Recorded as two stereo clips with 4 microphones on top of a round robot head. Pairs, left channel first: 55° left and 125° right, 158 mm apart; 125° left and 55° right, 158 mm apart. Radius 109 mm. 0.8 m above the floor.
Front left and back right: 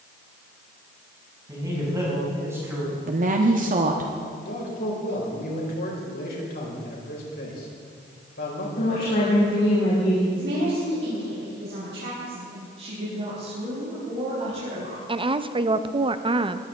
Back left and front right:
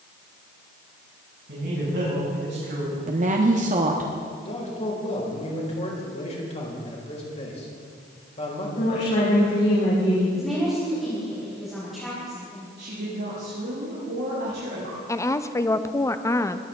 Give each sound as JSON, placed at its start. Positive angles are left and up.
{"t": 1.5, "sound": "a man speaking", "azimuth_deg": -60, "distance_m": 6.5}
{"t": 3.1, "sound": "a woman speaking", "azimuth_deg": -95, "distance_m": 1.3}
{"t": 4.5, "sound": "a man speaking", "azimuth_deg": 75, "distance_m": 4.5}
{"t": 8.8, "sound": "a woman speaking", "azimuth_deg": 85, "distance_m": 4.0}
{"t": 10.3, "sound": "a woman speaking", "azimuth_deg": -145, "distance_m": 4.0}
{"t": 12.8, "sound": "a woman speaking", "azimuth_deg": -75, "distance_m": 7.0}
{"t": 15.1, "sound": "a woman speaking", "azimuth_deg": -170, "distance_m": 0.9}